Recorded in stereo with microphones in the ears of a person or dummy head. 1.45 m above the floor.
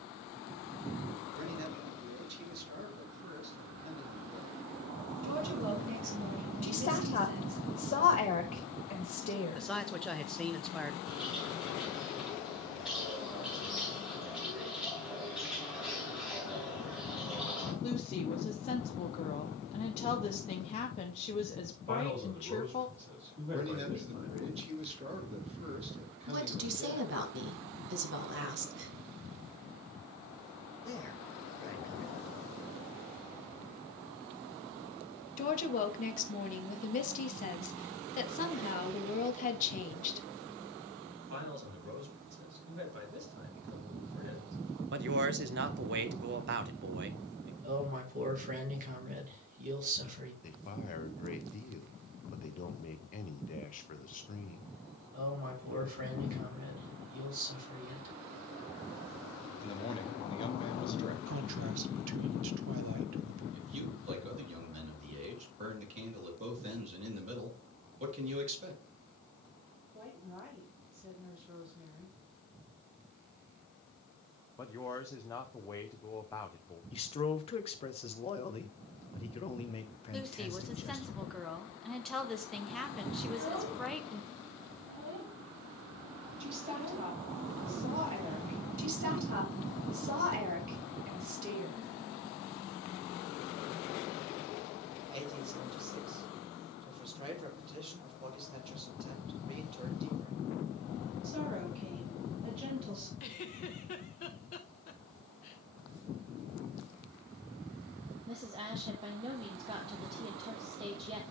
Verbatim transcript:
Georgia woke next morning. She sat up, saw Eric, and stared. The sights which I had seen inspired. Lucy was a sensible girl, and until this thing happened, she was as bright and cheerful. Running up to the bridge, he was startled at first. What did you say about me? Isabel asked. Where? George awoke next morning with a misty sense that somehow the world had changed. Files on the Rose Princess, who had by this time become old friends. But yours is not the way to go about it, boy. Oh, my poor friend and comrade, you'll suffer. They fire a great deal, but they don't make any dash for the stream. Oh, my poor friend and comrade, you'll suffer yet. In the morning, the young man was a direct contrast between its twilight torpor. If you, like other young men of the age, burn the candle at both ends and in the middle, what can you expect? Quite right, said Nurse Rosemary. But yours is not the way to go about it, boy. He strove to express his loyalty, but he could only make Lucy was a sensible girl, and until this thing happened, she was as bright and... She sat up, saw Eric. She sat up, saw Eric, and stared. eighteen seventy-six. To frustrate repetition of body snatcher's attempt, reinterred deeper. Sorrow came, a gentle... Missus Ashe had by no means got to the tea and toast stage yet.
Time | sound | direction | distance
1.3 | a man speaking | 75° right (ahead or behind) | 1.6 m
5.2 | a woman speaking | 55° right (ahead or behind) | 1.8 m
6.6 | a woman speaking | 40° left (ahead or behind) | 1.5 m
9.6 | a man speaking | 5° left (ahead or behind) | 0.5 m
11.1 | a bird | 5° right (ahead or behind) | 2.5 m
17.8 | a woman speaking | 35° left (ahead or behind) | 0.6 m
21.9 | a man speaking | 30° right (ahead or behind) | 4 m
23.5 | a man speaking | 30° right (ahead or behind) | 2.5 m
26.3 | a woman speaking | 60° right (ahead or behind) | 1.5 m
30.8 | a man speaking | 15° left (ahead or behind) | 1.9 m
35.4 | a woman speaking | 40° left (ahead or behind) | 1.1 m
41.3 | a man speaking | 65° right (ahead or behind) | 2.5 m
44.9 | a man speaking | 60° right (ahead or behind) | 0.6 m
47.6 | a man speaking | 40° right (ahead or behind) | 1.7 m
50.4 | a man speaking | 45° left (ahead or behind) | 0.8 m
55.1 | a man speaking | 45° right (ahead or behind) | 4 m
59.6 | a man speaking | 25° left (ahead or behind) | 1.1 m
61.3 | a man speaking | 70° right (ahead or behind) | 0.7 m
63.5 | a man speaking | 40° right (ahead or behind) | 2.5 m
69.9 | a woman speaking | 5° right (ahead or behind) | 3 m
74.6 | a man speaking | 15° left (ahead or behind) | 0.5 m
76.9 | a man speaking | 30° left (ahead or behind) | 0.7 m
80.1 | a woman speaking | centre (ahead or behind) | 0.9 m
83.2 | a child speaking | 60° right (ahead or behind) | 1.8 m
86.4 | a woman speaking | 30° right (ahead or behind) | 3 m
88.8 | a woman speaking | 50° right (ahead or behind) | 3.5 m
95.1 | a man speaking | 30° right (ahead or behind) | 2.0 m
101.2 | a woman speaking | 30° right (ahead or behind) | 2.5 m
103.2 | a giggle | 40° left (ahead or behind) | 0.8 m
108.3 | a woman speaking | 25° right (ahead or behind) | 0.8 m